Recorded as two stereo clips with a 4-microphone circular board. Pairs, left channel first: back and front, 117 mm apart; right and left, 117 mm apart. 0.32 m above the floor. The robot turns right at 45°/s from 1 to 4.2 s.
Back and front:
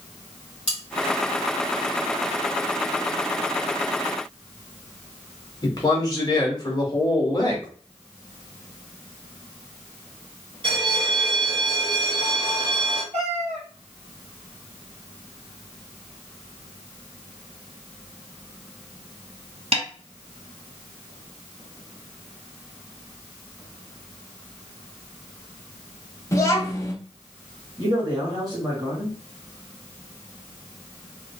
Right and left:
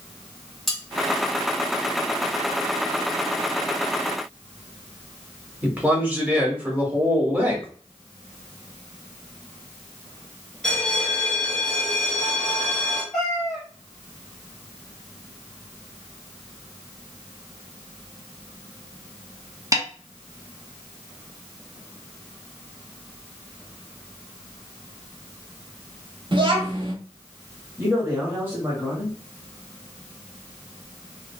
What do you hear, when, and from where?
0.7 s cutlery clinking: straight behind, 1.7 m
5.6 s a man speaking: 155° left, 1.1 m
10.6 s a bell: 10° right, 1.6 m
13.1 s a cat meowing: 5° left, 1.3 m
19.7 s a snare drum: 30° left, 0.8 m
26.3 s a child speaking: 120° left, 1.0 m
27.8 s a man speaking: 25° left, 1.1 m